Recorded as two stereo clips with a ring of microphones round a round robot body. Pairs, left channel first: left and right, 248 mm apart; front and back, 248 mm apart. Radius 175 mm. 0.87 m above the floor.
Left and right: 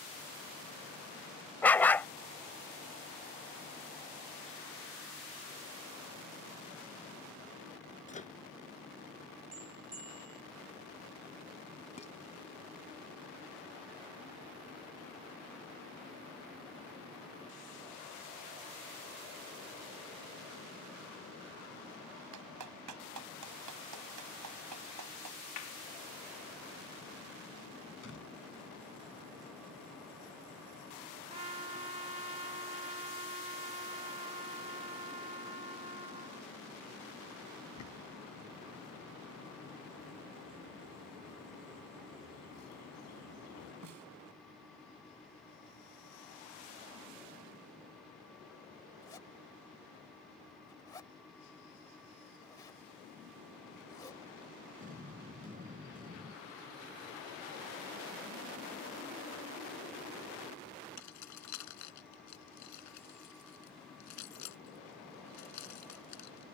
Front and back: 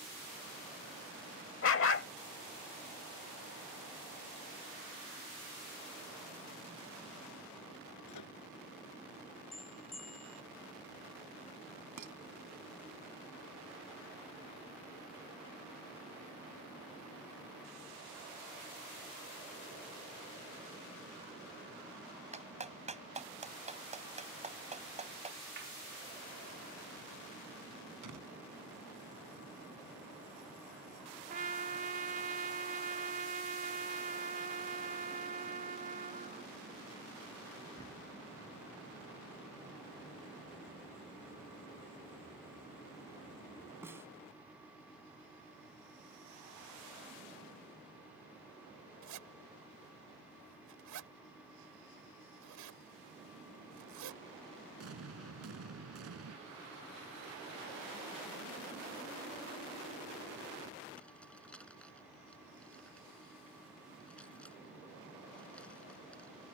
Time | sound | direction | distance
1.6 | a dog barking | 10° left | ?
8.1 | a microwave | 30° left | ?
9.5 | a bell | 55° right | ?
12.0 | dishes clattering | 160° left | ?
22.3 | a clap | 120° right | ?
25.6 | a clap | 115° left | ?
28.0 | a door slam | 150° left | ?
31.3 | a trumpet | 145° right | ?
37.6 | a bird | 80° left | ?
43.8 | a snare drum | 100° right | ?
49.0 | a zipper | 170° left | ?
54.8 | an explosion | 160° right | ?
61.0 | keys jangling | 85° left | ?